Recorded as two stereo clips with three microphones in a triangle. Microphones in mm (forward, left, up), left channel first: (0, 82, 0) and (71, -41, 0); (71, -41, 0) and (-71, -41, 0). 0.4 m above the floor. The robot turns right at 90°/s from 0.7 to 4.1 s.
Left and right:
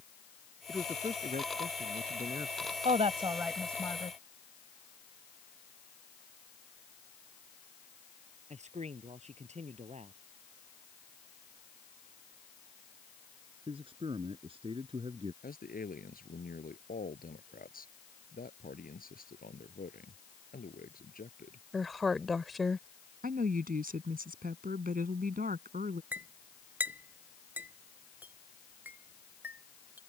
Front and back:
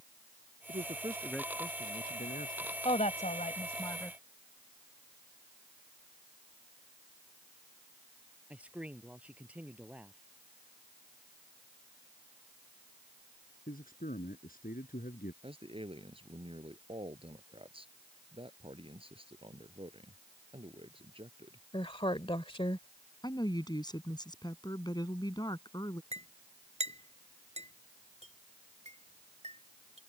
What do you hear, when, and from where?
0.7 s a man speaking: 150° right; by 2.8 s 35° left
2.9 s a woman speaking: 40° right; by 4.2 s 75° left
8.5 s a man speaking: 100° right
13.7 s a man speaking: 10° right
15.4 s a man speaking: 130° left
21.7 s a woman speaking: 30° left
23.2 s a woman speaking: 60° right
26.1 s a clink: 140° right